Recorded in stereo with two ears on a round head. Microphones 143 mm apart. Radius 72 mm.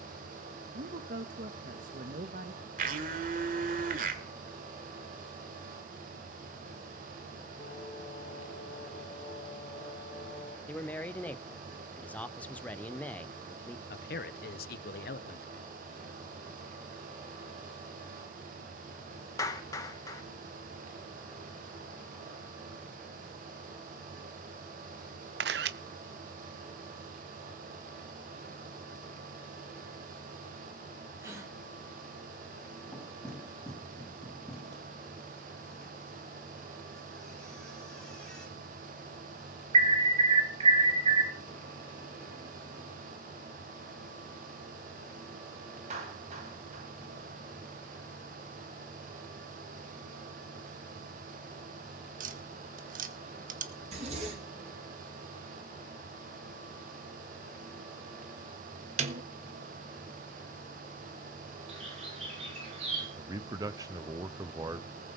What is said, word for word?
We will go to a place where nobody... They were married in April. His office was ready in May. A parrot is equally eloquent. Reproduction of a work of art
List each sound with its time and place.
0.8 s a woman speaking: 50° right (ahead or behind), 1.5 m
2.8 s a blender: 55° right (ahead or behind), 2.0 m
7.6 s singing: 30° left (ahead or behind), 3 m
10.7 s a man speaking: 10° left (ahead or behind), 0.9 m
13.9 s a man speaking: 60° left (ahead or behind), 0.9 m
19.4 s a clap: 25° left (ahead or behind), 1.8 m
25.4 s a camera shutter: 75° right (ahead or behind), 0.7 m
31.2 s a gasp: 20° right (ahead or behind), 2.5 m
32.9 s knocking: 5° left (ahead or behind), 6.5 m
39.7 s an alarm: 35° right (ahead or behind), 3 m
45.9 s a clap: 45° right (ahead or behind), 5 m
52.2 s tapping: 55° right (ahead or behind), 1.5 m
53.8 s a zipper: 40° right (ahead or behind), 3.5 m
59.0 s a snare drum: 45° right (ahead or behind), 1.3 m
61.7 s a bird: 40° right (ahead or behind), 9 m
63.2 s a man speaking: 20° right (ahead or behind), 0.7 m